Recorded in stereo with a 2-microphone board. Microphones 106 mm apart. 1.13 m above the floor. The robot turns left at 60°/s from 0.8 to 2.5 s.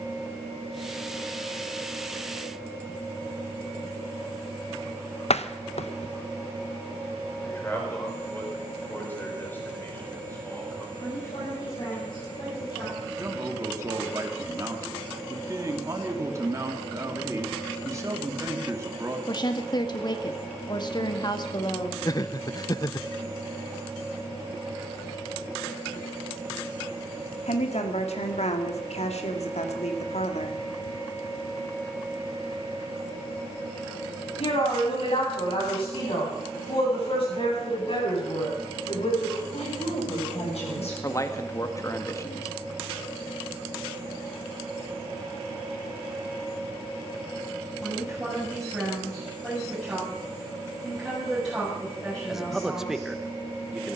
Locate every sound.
5.3 s a door slam: 80° left, 0.7 m
7.4 s a man speaking: 20° left (ahead or behind), 5.5 m
11.0 s a woman speaking: 45° left (ahead or behind), 6 m
13.2 s a man speaking: 30° right (ahead or behind), 2 m
19.3 s a woman speaking: 40° left (ahead or behind), 1.6 m
22.1 s laughter: 35° left (ahead or behind), 0.5 m
27.5 s a woman speaking: 85° left, 2 m
34.4 s a woman speaking: 60° left (ahead or behind), 9 m
39.5 s a woman speaking: 75° left (ahead or behind), 7 m
41.0 s a man speaking: 30° left (ahead or behind), 1.4 m
47.8 s a woman speaking: centre (ahead or behind), 6.5 m
52.3 s a man speaking: 5° right (ahead or behind), 1.1 m